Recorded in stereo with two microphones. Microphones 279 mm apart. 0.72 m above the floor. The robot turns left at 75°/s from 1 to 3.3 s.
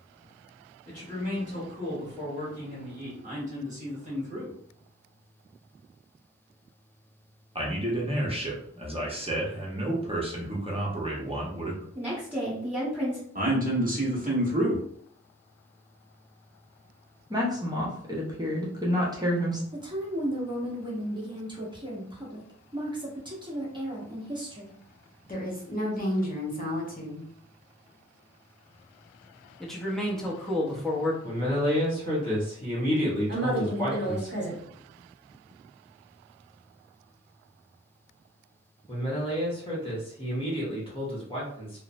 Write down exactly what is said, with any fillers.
It should remain till cool before working in the heat. I intend to see the thing through. I needed an airship, as I said, and no person who could operate one would have... The next day, the young prince... I intend to see the thing through. Maximoff, it appeared, could not tear him... The time when the Roman women began to appear in public marks a particular era in history. There is no danger in solitude. It should remain till cool before work. When Menelaus heard this, he immediately told his wife... When Menelaus heard this, he immediately told his wife and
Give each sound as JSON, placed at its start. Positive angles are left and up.
{"t": 0.8, "sound": "a man speaking", "azimuth_deg": 175, "distance_m": 1.4}
{"t": 3.2, "sound": "a man speaking", "side_deg": -30, "distance_m": 1.1}
{"t": 7.5, "sound": "a man speaking", "side_deg": -20, "distance_m": 0.7}
{"t": 11.9, "sound": "a woman speaking", "side_deg": -5, "distance_m": 1.4}
{"t": 13.3, "sound": "a man speaking", "side_deg": -30, "distance_m": 1.0}
{"t": 17.3, "sound": "a woman speaking", "side_deg": -15, "distance_m": 0.8}
{"t": 19.7, "sound": "a woman speaking", "side_deg": -15, "distance_m": 0.9}
{"t": 25.3, "sound": "a woman speaking", "side_deg": 30, "distance_m": 0.9}
{"t": 29.6, "sound": "a man speaking", "side_deg": 0, "distance_m": 0.7}
{"t": 31.2, "sound": "a man speaking", "side_deg": 20, "distance_m": 1.6}
{"t": 33.3, "sound": "a woman speaking", "side_deg": -40, "distance_m": 1.3}
{"t": 38.9, "sound": "a man speaking", "side_deg": 20, "distance_m": 1.0}